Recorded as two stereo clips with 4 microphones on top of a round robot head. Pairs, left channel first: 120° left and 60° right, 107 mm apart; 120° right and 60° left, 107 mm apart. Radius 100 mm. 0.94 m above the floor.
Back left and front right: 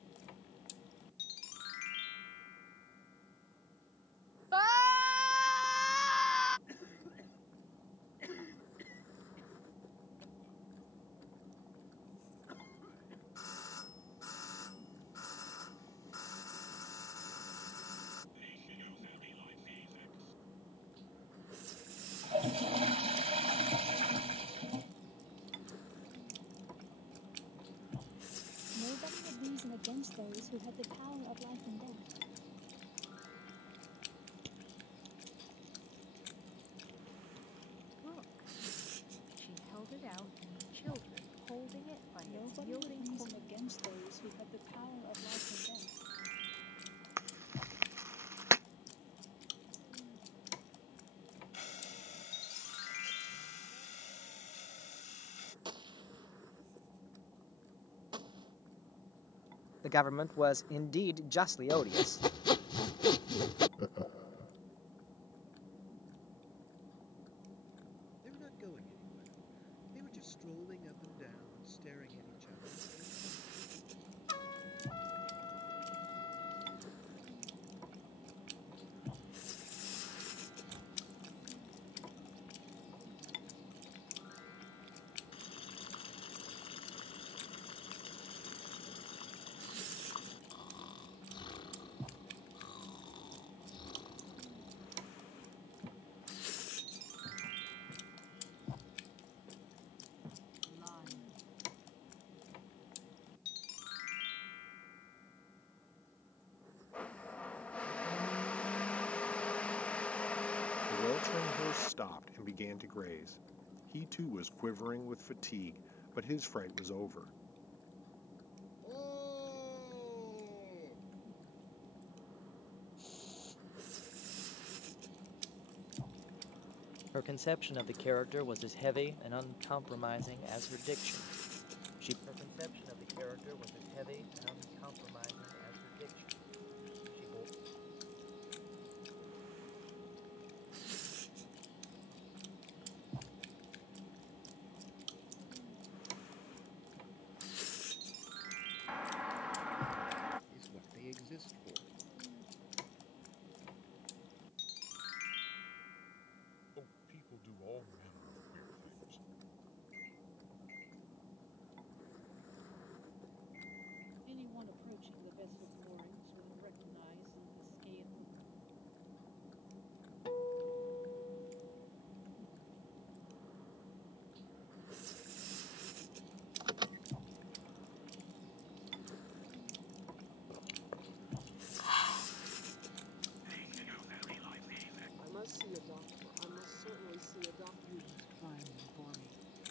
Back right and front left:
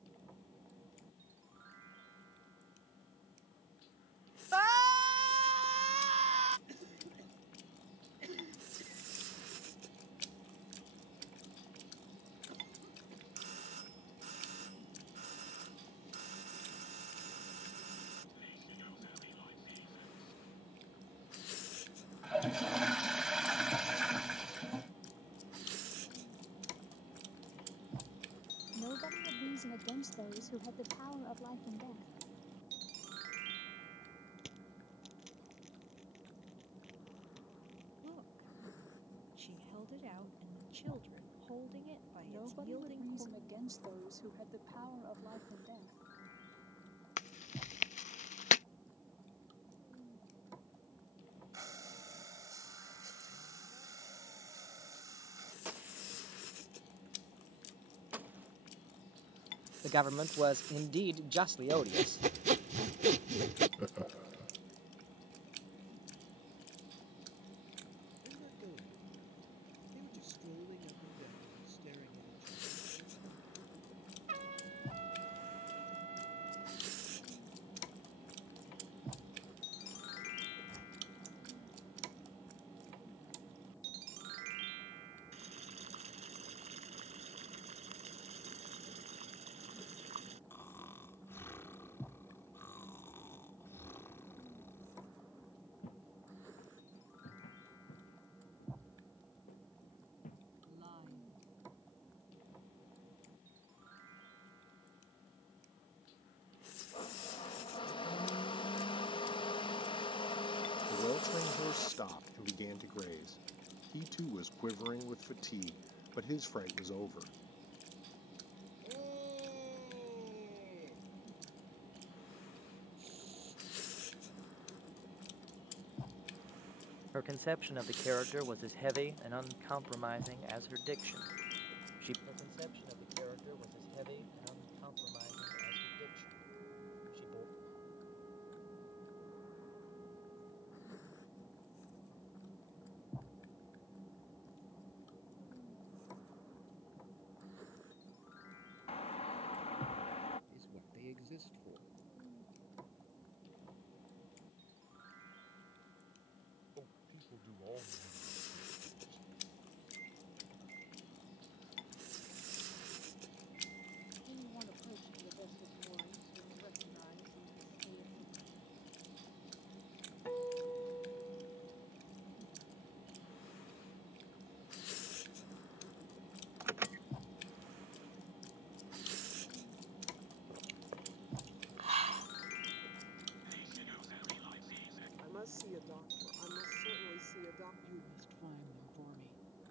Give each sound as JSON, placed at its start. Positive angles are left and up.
{"t": 4.5, "sound": "a shout", "azimuth_deg": -15}
{"t": 6.7, "sound": "a cough", "azimuth_deg": 50}
{"t": 13.3, "sound": "a doorbell", "azimuth_deg": 60}
{"t": 18.4, "sound": "whispering", "azimuth_deg": -75}
{"t": 22.2, "sound": "a toilet flushing", "azimuth_deg": -25}
{"t": 28.7, "sound": "a woman speaking", "azimuth_deg": -65}
{"t": 34.4, "sound": "crushing", "azimuth_deg": -25}
{"t": 38.0, "sound": "a woman speaking", "azimuth_deg": 45}
{"t": 42.3, "sound": "a woman speaking", "azimuth_deg": 120}
{"t": 47.2, "sound": "chewing", "azimuth_deg": -125}
{"t": 51.5, "sound": "breathing", "azimuth_deg": 120}
{"t": 55.6, "sound": "a gunshot", "azimuth_deg": -15}
{"t": 59.8, "sound": "a man speaking", "azimuth_deg": 75}
{"t": 61.7, "sound": "sawing", "azimuth_deg": 70}
{"t": 63.8, "sound": "laughter", "azimuth_deg": 135}
{"t": 68.2, "sound": "a man speaking", "azimuth_deg": 35}
{"t": 74.3, "sound": "a trumpet", "azimuth_deg": 70}
{"t": 80.7, "sound": "a whoosh", "azimuth_deg": -10}
{"t": 85.3, "sound": "boiling", "azimuth_deg": 85}
{"t": 90.5, "sound": "snoring", "azimuth_deg": 170}
{"t": 95.8, "sound": "footsteps", "azimuth_deg": -110}
{"t": 100.7, "sound": "a woman speaking", "azimuth_deg": 20}
{"t": 106.9, "sound": "a blender", "azimuth_deg": -160}
{"t": 110.9, "sound": "a man speaking", "azimuth_deg": -175}
{"t": 116.8, "sound": "a finger snap", "azimuth_deg": -5}
{"t": 118.8, "sound": "a shout", "azimuth_deg": 65}
{"t": 123.0, "sound": "a hiss", "azimuth_deg": 35}
{"t": 127.1, "sound": "a man speaking", "azimuth_deg": 130}
{"t": 132.3, "sound": "a man speaking", "azimuth_deg": 15}
{"t": 136.4, "sound": "a flute", "azimuth_deg": -5}
{"t": 148.9, "sound": "a doorbell", "azimuth_deg": -140}
{"t": 150.5, "sound": "a man speaking", "azimuth_deg": 35}
{"t": 156.8, "sound": "a man speaking", "azimuth_deg": 105}
{"t": 159.9, "sound": "a microwave", "azimuth_deg": 50}
{"t": 164.3, "sound": "a man speaking", "azimuth_deg": -70}
{"t": 170.2, "sound": "a guitar", "azimuth_deg": 170}
{"t": 176.6, "sound": "an alarm", "azimuth_deg": -10}
{"t": 180.5, "sound": "a pop", "azimuth_deg": 85}
{"t": 183.4, "sound": "whispering", "azimuth_deg": 10}
{"t": 185.2, "sound": "a woman speaking", "azimuth_deg": -5}
{"t": 187.8, "sound": "a woman speaking", "azimuth_deg": 45}